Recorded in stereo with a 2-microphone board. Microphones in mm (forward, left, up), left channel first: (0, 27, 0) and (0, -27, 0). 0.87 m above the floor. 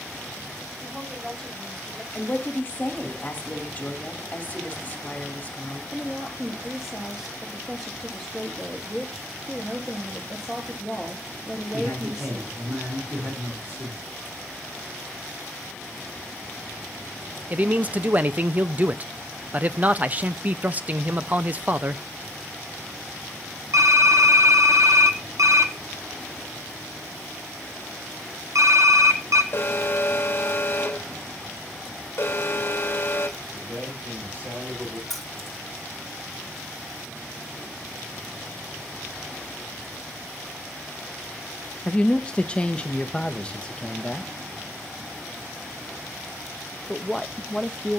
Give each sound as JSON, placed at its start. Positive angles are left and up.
{"t": 0.8, "sound": "a woman speaking", "side_deg": 5, "distance_m": 5.0}
{"t": 2.1, "sound": "a woman speaking", "side_deg": 25, "distance_m": 3.0}
{"t": 5.9, "sound": "a woman speaking", "side_deg": -10, "distance_m": 5.0}
{"t": 11.7, "sound": "a man speaking", "side_deg": -35, "distance_m": 10.0}
{"t": 17.5, "sound": "a man speaking", "side_deg": -25, "distance_m": 0.6}
{"t": 23.7, "sound": "typing on a keyboard", "side_deg": -65, "distance_m": 1.2}
{"t": 29.5, "sound": "an alarm", "side_deg": 45, "distance_m": 1.7}
{"t": 33.4, "sound": "a man speaking", "side_deg": -40, "distance_m": 7.0}
{"t": 35.1, "sound": "keys jangling", "side_deg": 0, "distance_m": 2.5}
{"t": 41.9, "sound": "a man speaking", "side_deg": 20, "distance_m": 0.9}
{"t": 46.9, "sound": "a woman speaking", "side_deg": 10, "distance_m": 0.5}